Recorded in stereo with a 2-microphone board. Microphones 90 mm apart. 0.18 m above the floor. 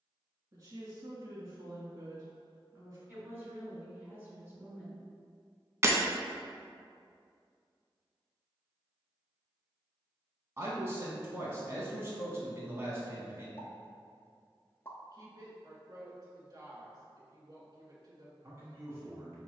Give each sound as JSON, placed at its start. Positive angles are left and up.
{"t": 0.5, "sound": "a woman speaking", "side_deg": -40, "distance_m": 1.8}
{"t": 3.1, "sound": "a woman speaking", "side_deg": -25, "distance_m": 1.9}
{"t": 5.8, "sound": "breaking glass", "side_deg": -35, "distance_m": 0.5}
{"t": 10.6, "sound": "a man speaking", "side_deg": -30, "distance_m": 1.1}
{"t": 13.6, "sound": "a pop", "side_deg": 25, "distance_m": 0.6}
{"t": 15.1, "sound": "a woman speaking", "side_deg": -50, "distance_m": 1.8}
{"t": 18.4, "sound": "a man speaking", "side_deg": -30, "distance_m": 1.4}